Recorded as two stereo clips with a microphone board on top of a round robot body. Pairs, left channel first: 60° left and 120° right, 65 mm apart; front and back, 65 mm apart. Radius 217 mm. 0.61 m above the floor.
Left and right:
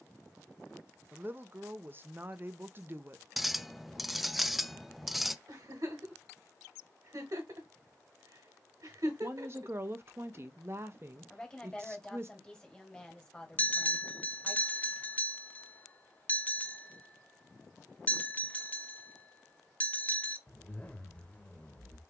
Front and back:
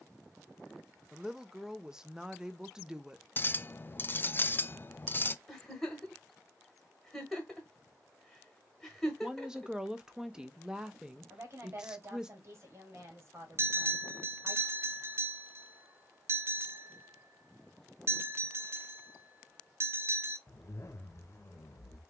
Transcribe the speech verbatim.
The little girl was not able to do it. One was a girl of twenty, laughing. I reckon I better adopt some decent young man, his father returned. I...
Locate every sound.
1.1 s a woman speaking: 110° right, 0.7 m
3.4 s a clink: 30° right, 0.5 m
5.5 s a giggle: 90° right, 1.3 m
9.2 s a woman speaking: 105° right, 0.9 m
11.3 s a woman speaking: 135° left, 1.9 m
13.6 s a bell: 130° left, 0.6 m
20.5 s a zipper: straight ahead, 1.2 m